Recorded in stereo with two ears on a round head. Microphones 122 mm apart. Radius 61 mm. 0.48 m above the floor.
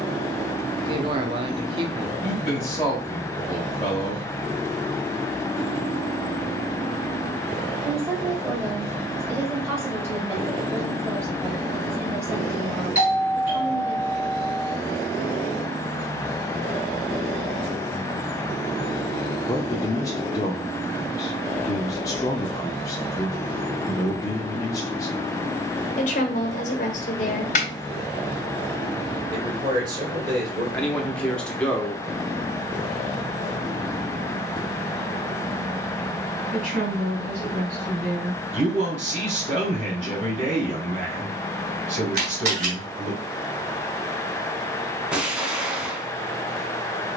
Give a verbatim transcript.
Theodore wanted to keep you. You've been sulking, old fellow. In the Central Formula, it is impossible to admit that the golden pillars of life is intersecting the world with common living. Well, the domestic dog gives stronger proofs of thinking than there would be in an instant. It trembled as it rested there. It required several days' work. Anyone who cares to go. It trembled as it rested there. You won't see Stonehenge every day, young man, said the custodian.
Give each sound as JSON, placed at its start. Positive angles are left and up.
{"t": 0.8, "sound": "a man speaking", "side_deg": -40, "distance_m": 1.0}
{"t": 2.2, "sound": "a man speaking", "side_deg": 20, "distance_m": 2.0}
{"t": 7.8, "sound": "a woman speaking", "side_deg": -20, "distance_m": 1.8}
{"t": 12.9, "sound": "a doorbell", "side_deg": -15, "distance_m": 2.5}
{"t": 19.5, "sound": "a man speaking", "side_deg": 25, "distance_m": 0.7}
{"t": 26.0, "sound": "a woman speaking", "side_deg": 60, "distance_m": 1.5}
{"t": 27.6, "sound": "a snare drum", "side_deg": 60, "distance_m": 1.6}
{"t": 29.3, "sound": "a man speaking", "side_deg": -30, "distance_m": 2.0}
{"t": 30.7, "sound": "a man speaking", "side_deg": 5, "distance_m": 1.1}
{"t": 36.5, "sound": "a woman speaking", "side_deg": -65, "distance_m": 3.0}
{"t": 38.5, "sound": "a man speaking", "side_deg": -55, "distance_m": 2.5}
{"t": 42.1, "sound": "a camera shutter", "side_deg": -55, "distance_m": 3.0}
{"t": 45.1, "sound": "an explosion", "side_deg": -10, "distance_m": 0.9}